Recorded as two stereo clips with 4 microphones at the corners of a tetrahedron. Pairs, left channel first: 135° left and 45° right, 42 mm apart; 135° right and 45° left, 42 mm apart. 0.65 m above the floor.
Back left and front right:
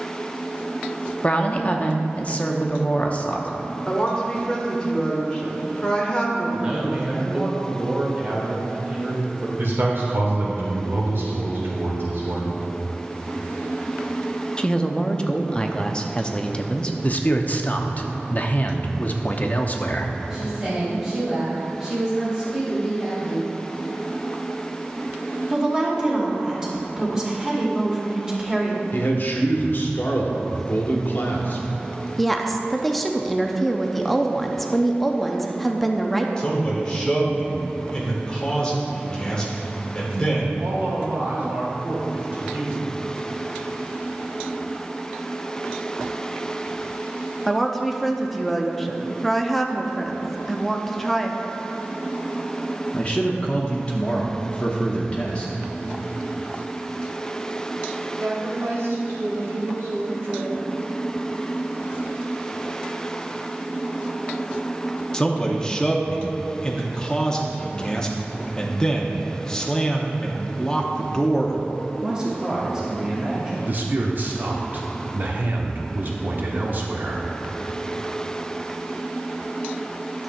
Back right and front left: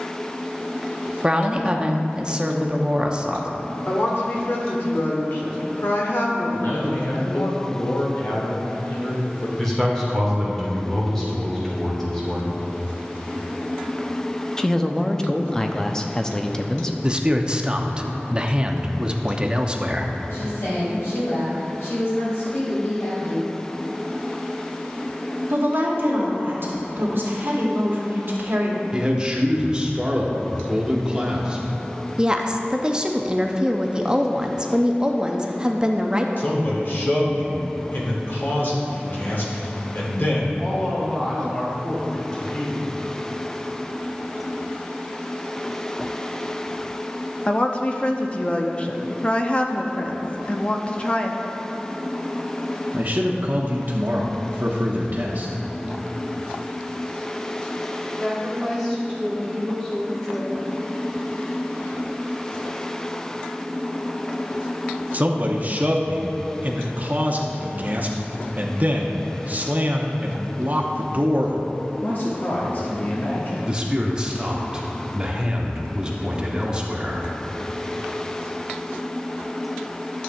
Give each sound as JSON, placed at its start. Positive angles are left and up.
{"t": 1.2, "sound": "a woman speaking", "azimuth_deg": 100, "distance_m": 0.8}
{"t": 3.9, "sound": "a woman speaking", "azimuth_deg": -160, "distance_m": 1.5}
{"t": 6.5, "sound": "a man speaking", "azimuth_deg": -115, "distance_m": 1.8}
{"t": 9.6, "sound": "a man speaking", "azimuth_deg": -55, "distance_m": 2.5}
{"t": 14.6, "sound": "a man speaking", "azimuth_deg": 170, "distance_m": 0.6}
{"t": 17.0, "sound": "a man speaking", "azimuth_deg": 105, "distance_m": 0.7}
{"t": 20.3, "sound": "a woman speaking", "azimuth_deg": -120, "distance_m": 3.0}
{"t": 25.5, "sound": "a woman speaking", "azimuth_deg": 20, "distance_m": 2.0}
{"t": 28.9, "sound": "a man speaking", "azimuth_deg": 110, "distance_m": 1.3}
{"t": 32.2, "sound": "a woman speaking", "azimuth_deg": 55, "distance_m": 0.6}
{"t": 36.4, "sound": "a man speaking", "azimuth_deg": -160, "distance_m": 2.0}
{"t": 40.6, "sound": "a man speaking", "azimuth_deg": -70, "distance_m": 2.0}
{"t": 47.5, "sound": "a woman speaking", "azimuth_deg": -145, "distance_m": 0.7}
{"t": 52.9, "sound": "a man speaking", "azimuth_deg": 75, "distance_m": 0.8}
{"t": 58.2, "sound": "a woman speaking", "azimuth_deg": -55, "distance_m": 3.0}
{"t": 65.1, "sound": "a man speaking", "azimuth_deg": 65, "distance_m": 0.8}
{"t": 72.0, "sound": "a man speaking", "azimuth_deg": -115, "distance_m": 1.3}
{"t": 73.7, "sound": "a man speaking", "azimuth_deg": -20, "distance_m": 1.3}